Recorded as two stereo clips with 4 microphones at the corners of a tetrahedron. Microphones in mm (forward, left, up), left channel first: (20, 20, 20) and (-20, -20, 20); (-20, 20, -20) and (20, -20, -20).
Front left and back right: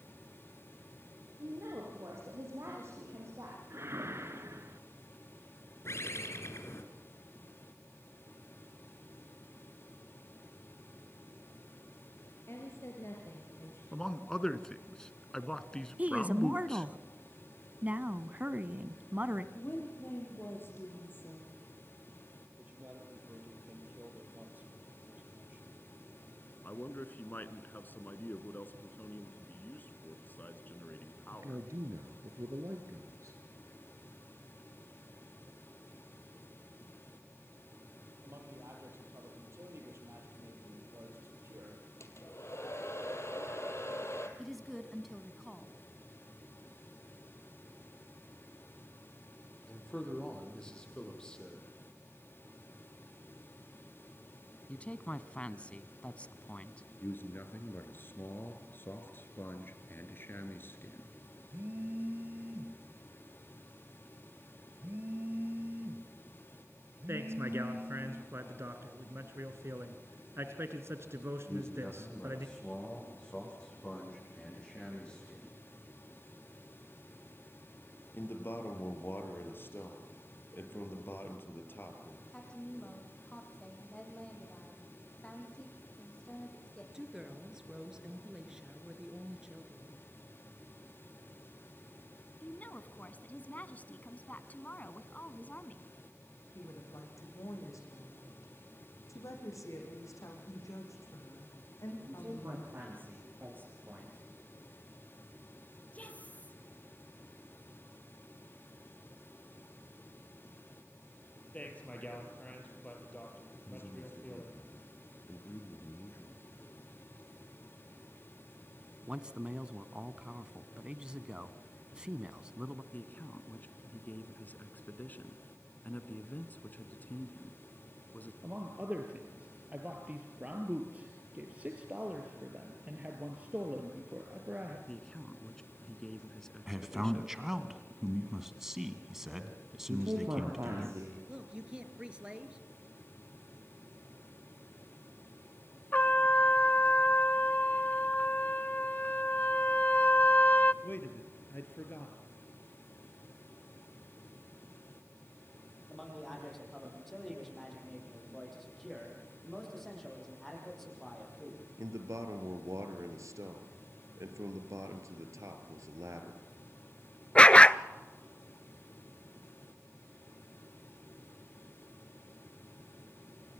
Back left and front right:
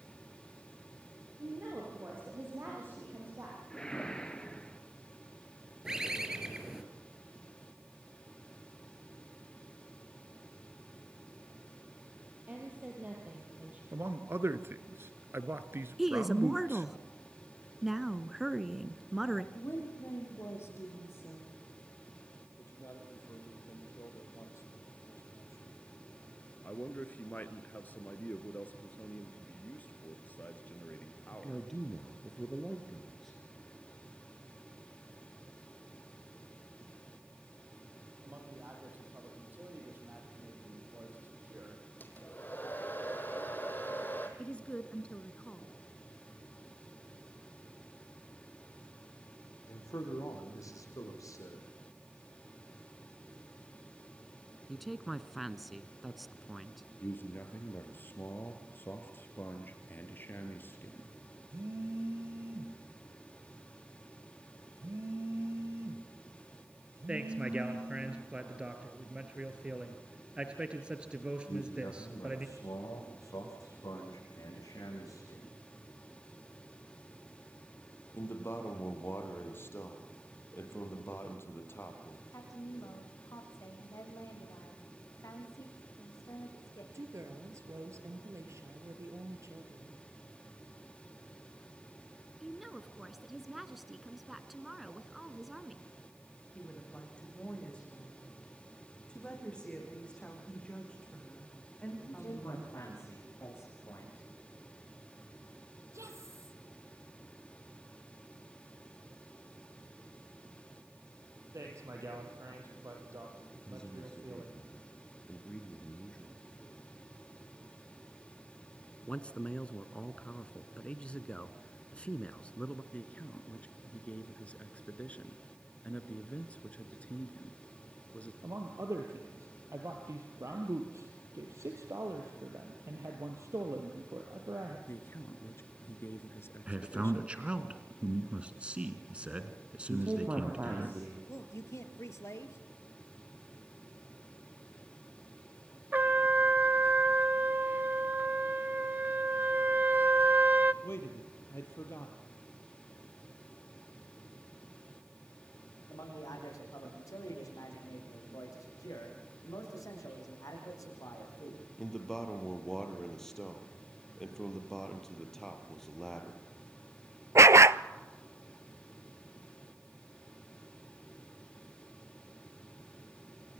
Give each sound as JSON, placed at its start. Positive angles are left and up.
{"t": 1.4, "sound": "a woman speaking", "azimuth_deg": -95, "distance_m": 7.5}
{"t": 3.7, "sound": "a whoosh", "azimuth_deg": -150, "distance_m": 1.8}
{"t": 5.8, "sound": "a bird", "azimuth_deg": 30, "distance_m": 2.5}
{"t": 12.5, "sound": "a woman speaking", "azimuth_deg": 15, "distance_m": 3.5}
{"t": 13.9, "sound": "a man speaking", "azimuth_deg": -30, "distance_m": 1.5}
{"t": 16.0, "sound": "a woman speaking", "azimuth_deg": -125, "distance_m": 1.1}
{"t": 19.5, "sound": "a woman speaking", "azimuth_deg": 95, "distance_m": 6.0}
{"t": 22.6, "sound": "a man speaking", "azimuth_deg": 165, "distance_m": 5.0}
{"t": 26.6, "sound": "a man speaking", "azimuth_deg": 85, "distance_m": 1.9}
{"t": 31.3, "sound": "a man speaking", "azimuth_deg": -140, "distance_m": 2.5}
{"t": 38.2, "sound": "a man speaking", "azimuth_deg": -100, "distance_m": 6.5}
{"t": 42.0, "sound": "a hair dryer", "azimuth_deg": 80, "distance_m": 3.0}
{"t": 44.4, "sound": "a woman speaking", "azimuth_deg": 130, "distance_m": 1.1}
{"t": 49.7, "sound": "a man speaking", "azimuth_deg": 120, "distance_m": 6.5}
{"t": 54.7, "sound": "a woman speaking", "azimuth_deg": 45, "distance_m": 1.1}
{"t": 57.0, "sound": "a man speaking", "azimuth_deg": 85, "distance_m": 2.5}
{"t": 61.5, "sound": "a phone buzzing", "azimuth_deg": -80, "distance_m": 3.0}
{"t": 67.1, "sound": "a man speaking", "azimuth_deg": -115, "distance_m": 2.0}
{"t": 71.5, "sound": "a man speaking", "azimuth_deg": 120, "distance_m": 10.0}
{"t": 78.1, "sound": "a man speaking", "azimuth_deg": 90, "distance_m": 4.5}
{"t": 82.3, "sound": "a woman speaking", "azimuth_deg": 120, "distance_m": 6.5}
{"t": 86.9, "sound": "a woman speaking", "azimuth_deg": -60, "distance_m": 3.0}
{"t": 92.4, "sound": "a woman speaking", "azimuth_deg": 40, "distance_m": 1.4}
{"t": 96.5, "sound": "a woman speaking", "azimuth_deg": 60, "distance_m": 8.0}
{"t": 102.1, "sound": "a woman speaking", "azimuth_deg": 175, "distance_m": 8.0}
{"t": 105.9, "sound": "a woman speaking", "azimuth_deg": -15, "distance_m": 5.0}
{"t": 111.5, "sound": "a man speaking", "azimuth_deg": -20, "distance_m": 5.0}
{"t": 113.7, "sound": "a man speaking", "azimuth_deg": 65, "distance_m": 2.0}
{"t": 119.1, "sound": "a man speaking", "azimuth_deg": 175, "distance_m": 1.2}
{"t": 122.9, "sound": "a man speaking", "azimuth_deg": 80, "distance_m": 1.8}
{"t": 128.4, "sound": "a man speaking", "azimuth_deg": -75, "distance_m": 3.0}
{"t": 134.9, "sound": "a man speaking", "azimuth_deg": 120, "distance_m": 1.5}
{"t": 136.7, "sound": "a man speaking", "azimuth_deg": -65, "distance_m": 1.4}
{"t": 139.9, "sound": "a woman speaking", "azimuth_deg": -100, "distance_m": 5.0}
{"t": 141.3, "sound": "a man speaking", "azimuth_deg": 155, "distance_m": 2.5}
{"t": 145.9, "sound": "a trumpet", "azimuth_deg": 0, "distance_m": 0.6}
{"t": 150.8, "sound": "a man speaking", "azimuth_deg": 95, "distance_m": 3.0}
{"t": 155.9, "sound": "a man speaking", "azimuth_deg": 130, "distance_m": 7.5}
{"t": 161.8, "sound": "a man speaking", "azimuth_deg": -145, "distance_m": 3.0}
{"t": 167.3, "sound": "a dog barking", "azimuth_deg": -20, "distance_m": 0.6}